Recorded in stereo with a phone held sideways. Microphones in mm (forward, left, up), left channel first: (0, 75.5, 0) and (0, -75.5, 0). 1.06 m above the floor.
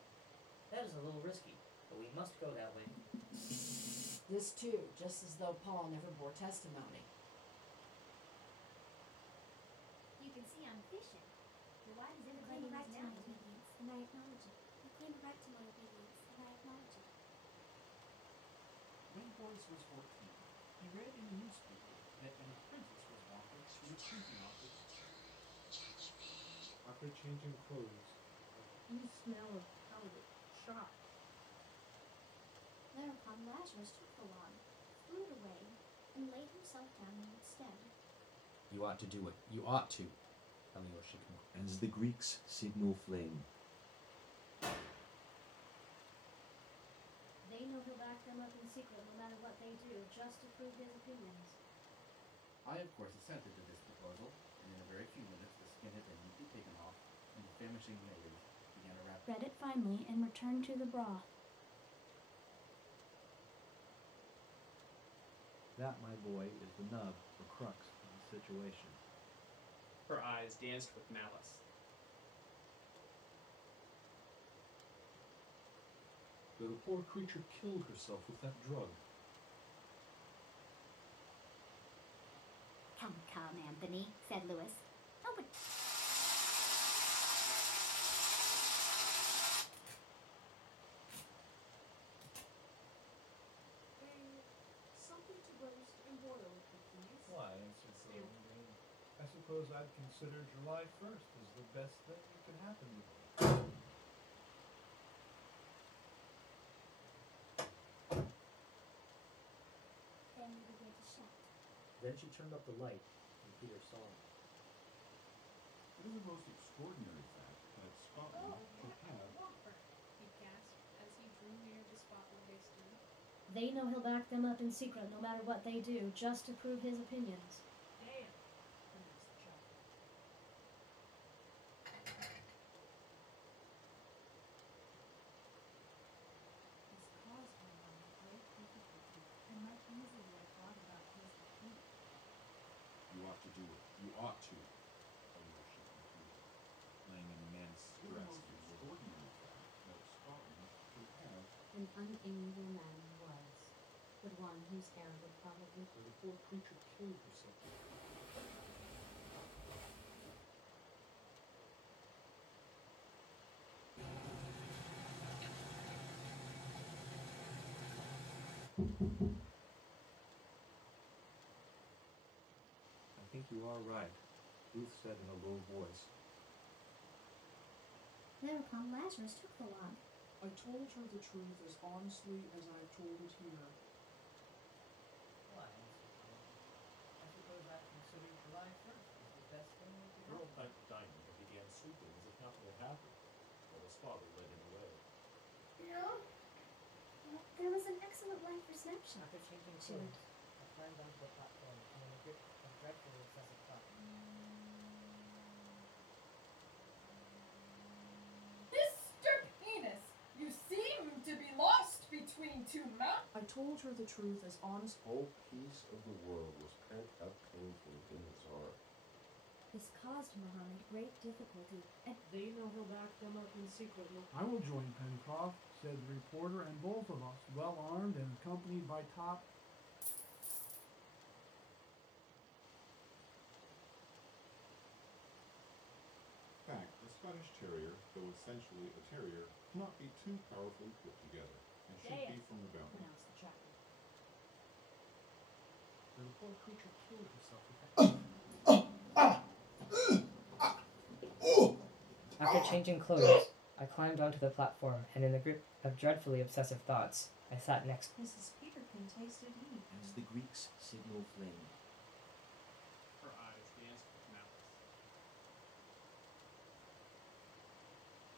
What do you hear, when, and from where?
0.7 s a man speaking: 80° left, 1.4 m
2.9 s dishes clattering: 65° left (ahead or behind), 0.5 m
4.3 s a woman speaking: 60° left (ahead or behind), 1.6 m
10.2 s a woman speaking: 50° right (ahead or behind), 1.4 m
12.3 s a woman speaking: 10° right (ahead or behind), 1.2 m
14.8 s a woman speaking: 30° left (ahead or behind), 0.7 m
19.1 s a man speaking: 65° left (ahead or behind), 1.4 m
23.7 s whispering: 35° left (ahead or behind), 1.6 m
26.8 s a man speaking: 45° right (ahead or behind), 0.9 m
28.9 s a woman speaking: 25° right (ahead or behind), 0.5 m
32.9 s a woman speaking: 30° right (ahead or behind), 1.1 m
38.7 s a man speaking: 30° left (ahead or behind), 0.5 m
41.5 s a man speaking: 20° left (ahead or behind), 0.8 m
44.6 s a gunshot: 5° left (ahead or behind), 1.0 m
47.4 s a woman speaking: 55° left (ahead or behind), 0.6 m
52.6 s a man speaking: 60° left (ahead or behind), 1.6 m
59.3 s a woman speaking: centre (ahead or behind), 0.6 m
65.8 s a man speaking: 5° right (ahead or behind), 0.6 m
70.1 s a man speaking: 70° left (ahead or behind), 1.5 m
76.6 s a man speaking: 35° left (ahead or behind), 1.2 m
83.0 s a woman speaking: 10° left (ahead or behind), 0.6 m
85.5 s a drill: 60° left (ahead or behind), 1.4 m
89.7 s tearing paper: 5° left (ahead or behind), 0.8 m
94.0 s a woman speaking: 15° left (ahead or behind), 1.5 m
97.3 s a man speaking: 45° right (ahead or behind), 1.1 m
103.4 s a door slam: 40° left (ahead or behind), 1.3 m
110.3 s a woman speaking: 50° right (ahead or behind), 1.4 m
112.0 s a man speaking: 20° left (ahead or behind), 0.8 m
116.0 s a man speaking: 65° left (ahead or behind), 0.9 m
118.3 s a woman speaking: 50° left (ahead or behind), 1.6 m
123.5 s a woman speaking: 45° right (ahead or behind), 0.8 m
128.0 s a woman speaking: 80° left, 1.6 m
131.8 s dishes clattering: 65° right (ahead or behind), 0.8 m
136.9 s a woman speaking: 15° left (ahead or behind), 1.9 m
143.1 s a man speaking: 55° left (ahead or behind), 1.2 m
147.9 s a man speaking: 10° left (ahead or behind), 1.5 m
151.7 s a woman speaking: 30° right (ahead or behind), 1.0 m
155.9 s a man speaking: 40° right (ahead or behind), 1.1 m
157.6 s breathing: 35° left (ahead or behind), 1.1 m
164.0 s boiling: 40° right (ahead or behind), 1.2 m
168.8 s knocking: 10° right (ahead or behind), 0.7 m
173.2 s a man speaking: 70° right (ahead or behind), 0.8 m
178.4 s a woman speaking: 65° right (ahead or behind), 1.1 m
180.4 s a woman speaking: 40° right (ahead or behind), 1.0 m
185.5 s a man speaking: 25° left (ahead or behind), 1.8 m
190.3 s a man speaking: 45° left (ahead or behind), 1.3 m
195.8 s a child speaking: 75° left (ahead or behind), 0.8 m
197.5 s a woman speaking: 70° left (ahead or behind), 1.4 m
199.2 s a man speaking: 55° left (ahead or behind), 0.9 m
203.9 s a pop: 10° left (ahead or behind), 1.2 m
208.7 s a shout: 60° right (ahead or behind), 0.8 m
213.3 s a woman speaking: 20° right (ahead or behind), 0.6 m
215.0 s a man speaking: 15° left (ahead or behind), 1.8 m
219.7 s a woman speaking: 60° right (ahead or behind), 1.3 m
222.2 s a woman speaking: 55° right (ahead or behind), 1.2 m
224.3 s a man speaking: 10° left (ahead or behind), 0.7 m
230.0 s a dropped coin: centre (ahead or behind), 1.0 m
236.7 s a man speaking: 60° right (ahead or behind), 1.3 m
242.0 s a woman speaking: 40° left (ahead or behind), 0.6 m
246.2 s a man speaking: 5° right (ahead or behind), 0.9 m
248.0 s a shout: 25° right (ahead or behind), 0.8 m
252.4 s a man speaking: 50° left (ahead or behind), 0.7 m
258.2 s a woman speaking: 20° left (ahead or behind), 1.8 m
259.9 s a man speaking: 5° left (ahead or behind), 0.8 m
263.2 s a man speaking: 20° left (ahead or behind), 1.9 m